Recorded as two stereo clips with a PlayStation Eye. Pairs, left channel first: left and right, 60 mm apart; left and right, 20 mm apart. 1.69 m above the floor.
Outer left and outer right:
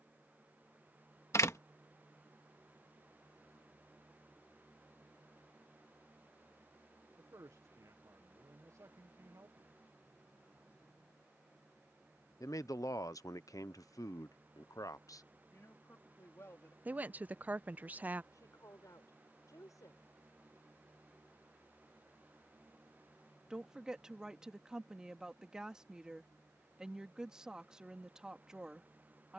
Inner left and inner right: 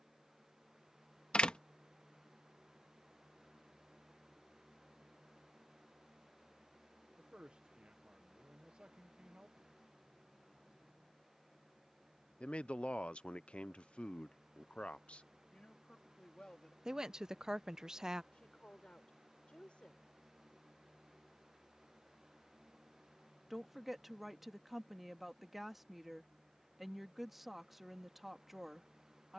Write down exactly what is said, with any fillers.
The first can't harm you, and the second can help you. They made the laws when it came to food and crops. You know perfectly well that they went to the carpenter's house. She called out, Joseph. Don't forget to write to the company about the gas meter, and your good socks are in the top drawer.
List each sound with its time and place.
1.3 s a door slam: 60° left (ahead or behind)
7.2 s a man speaking: 60° right (ahead or behind)
12.4 s a man speaking: 75° left (ahead or behind)
15.5 s a man speaking: 50° left (ahead or behind)
16.9 s a woman speaking: 30° right (ahead or behind)
18.3 s a woman speaking: 75° left (ahead or behind)
23.5 s a woman speaking: 10° right (ahead or behind)